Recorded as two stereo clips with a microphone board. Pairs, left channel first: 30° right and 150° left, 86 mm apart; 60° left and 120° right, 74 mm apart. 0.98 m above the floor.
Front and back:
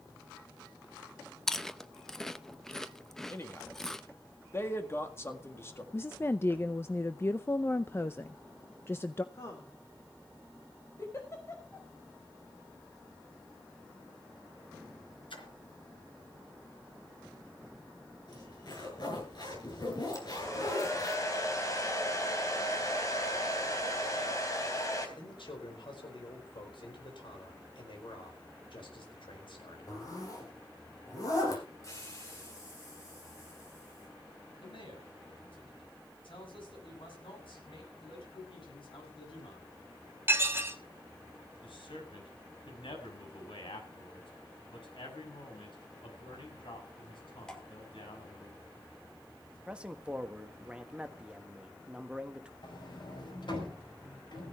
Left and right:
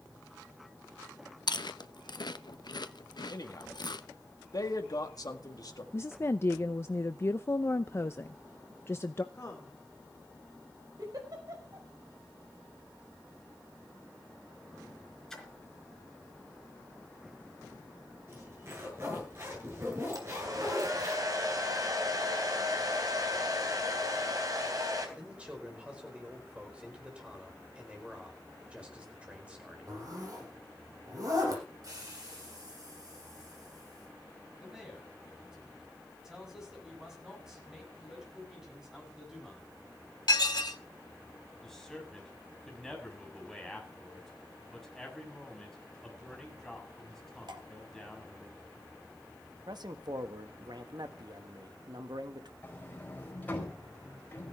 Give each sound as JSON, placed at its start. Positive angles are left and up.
{"t": 1.5, "sound": "chewing", "azimuth_deg": 55, "distance_m": 0.7}
{"t": 3.3, "sound": "a man speaking", "azimuth_deg": 30, "distance_m": 1.9}
{"t": 5.9, "sound": "a woman speaking", "azimuth_deg": 20, "distance_m": 0.6}
{"t": 9.3, "sound": "a woman speaking", "azimuth_deg": 0, "distance_m": 3.5}
{"t": 11.0, "sound": "a giggle", "azimuth_deg": -85, "distance_m": 5.0}
{"t": 15.3, "sound": "a splash", "azimuth_deg": -25, "distance_m": 3.5}
{"t": 18.3, "sound": "a zipper", "azimuth_deg": -65, "distance_m": 8.0}
{"t": 20.1, "sound": "a hair dryer", "azimuth_deg": -80, "distance_m": 3.5}
{"t": 25.2, "sound": "a man speaking", "azimuth_deg": -45, "distance_m": 4.5}
{"t": 29.9, "sound": "a zipper", "azimuth_deg": -80, "distance_m": 7.0}
{"t": 31.8, "sound": "a hiss", "azimuth_deg": -80, "distance_m": 6.5}
{"t": 34.6, "sound": "a man speaking", "azimuth_deg": -40, "distance_m": 8.0}
{"t": 40.3, "sound": "dishes clattering", "azimuth_deg": 85, "distance_m": 1.1}
{"t": 41.6, "sound": "a man speaking", "azimuth_deg": -25, "distance_m": 6.0}
{"t": 47.5, "sound": "dripping", "azimuth_deg": -115, "distance_m": 2.0}
{"t": 49.7, "sound": "a man speaking", "azimuth_deg": -135, "distance_m": 1.4}
{"t": 52.6, "sound": "a sliding door", "azimuth_deg": -5, "distance_m": 5.0}